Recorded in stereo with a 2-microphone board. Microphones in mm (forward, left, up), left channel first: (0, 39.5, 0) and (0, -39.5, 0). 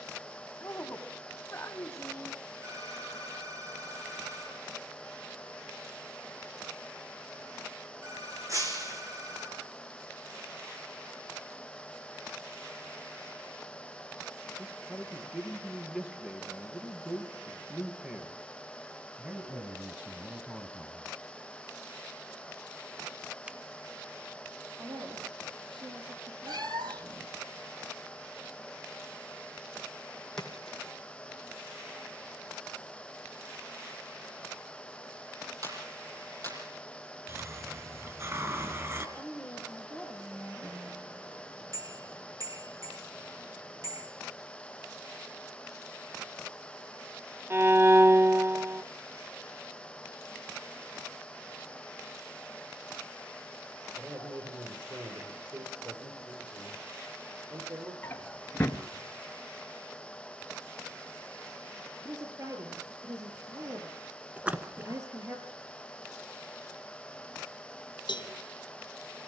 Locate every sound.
0.6 s a woman speaking: 30° left (ahead or behind), 1.2 m
2.6 s a phone ringing: 50° right (ahead or behind), 4 m
8.5 s breaking glass: 45° right (ahead or behind), 3 m
14.6 s a man speaking: 10° right (ahead or behind), 4.5 m
19.2 s a man speaking: 20° right (ahead or behind), 1.9 m
23.5 s a finger snap: 20° right (ahead or behind), 1.4 m
24.8 s a woman speaking: 75° right (ahead or behind), 6.5 m
26.5 s a cat meowing: 65° right (ahead or behind), 0.7 m
30.4 s a splash: 10° left (ahead or behind), 3 m
35.6 s a clap: 50° right (ahead or behind), 6.5 m
37.3 s a hiss: 40° right (ahead or behind), 3 m
39.2 s a woman speaking: 20° right (ahead or behind), 6.5 m
40.6 s a bicycle bell: 50° right (ahead or behind), 5.5 m
47.5 s a violin: 35° right (ahead or behind), 0.6 m
54.0 s a woman speaking: 55° right (ahead or behind), 3.5 m
58.0 s a drawer: 25° left (ahead or behind), 2 m
62.0 s a woman speaking: 45° right (ahead or behind), 5 m
64.4 s a splash: 15° right (ahead or behind), 1.2 m
68.1 s a cowbell: 80° left, 1.3 m